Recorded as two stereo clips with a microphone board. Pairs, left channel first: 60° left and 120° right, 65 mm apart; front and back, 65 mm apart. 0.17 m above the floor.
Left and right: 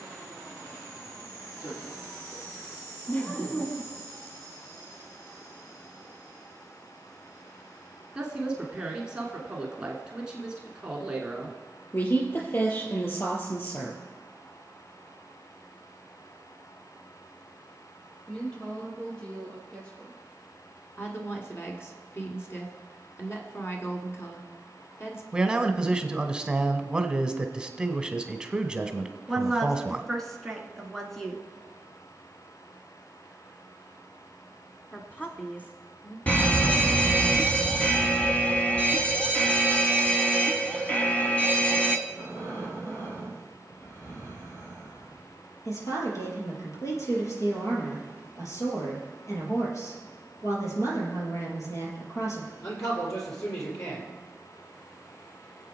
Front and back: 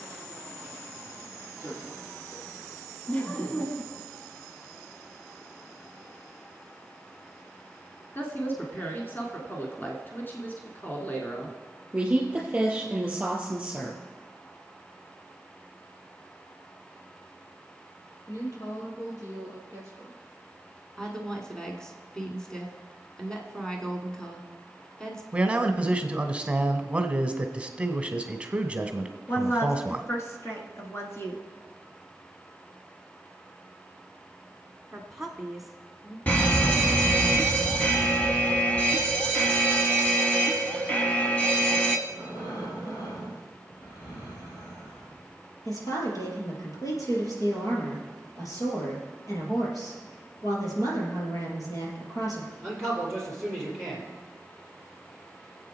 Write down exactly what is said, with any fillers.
Thus he was preparing himself for public life, to which he was to be called later on. Reheat the fish in the sauce and serve. An intolerable deal of guesswork. Add the whites of eggs, beaten stiff, and let fry a golden colour. Heads. We are now in a position to understand what it is that distinguishes a true judgment one from a false one. The first strength of one's youth. For puppies. His father gave him a complete suit of steel armor, a sword, and a horse, while his mother hung around his neck a cross of... Uncouple just as soon as you can.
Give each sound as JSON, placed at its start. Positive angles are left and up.
{"t": 1.6, "sound": "a man speaking", "azimuth_deg": 55, "distance_m": 6.5}
{"t": 3.1, "sound": "laughter", "azimuth_deg": 35, "distance_m": 1.1}
{"t": 8.2, "sound": "a woman speaking", "azimuth_deg": -50, "distance_m": 2.0}
{"t": 11.9, "sound": "a woman speaking", "azimuth_deg": 110, "distance_m": 4.5}
{"t": 18.3, "sound": "a woman speaking", "azimuth_deg": -15, "distance_m": 5.0}
{"t": 21.0, "sound": "a woman speaking", "azimuth_deg": 75, "distance_m": 2.0}
{"t": 25.3, "sound": "a man speaking", "azimuth_deg": -170, "distance_m": 1.0}
{"t": 29.3, "sound": "a woman speaking", "azimuth_deg": -25, "distance_m": 2.0}
{"t": 34.9, "sound": "a woman speaking", "azimuth_deg": 100, "distance_m": 1.2}
{"t": 36.3, "sound": "an alarm", "azimuth_deg": 30, "distance_m": 1.1}
{"t": 42.1, "sound": "breathing", "azimuth_deg": 15, "distance_m": 3.5}
{"t": 45.6, "sound": "a woman speaking", "azimuth_deg": 25, "distance_m": 4.0}
{"t": 52.6, "sound": "a man speaking", "azimuth_deg": 85, "distance_m": 5.0}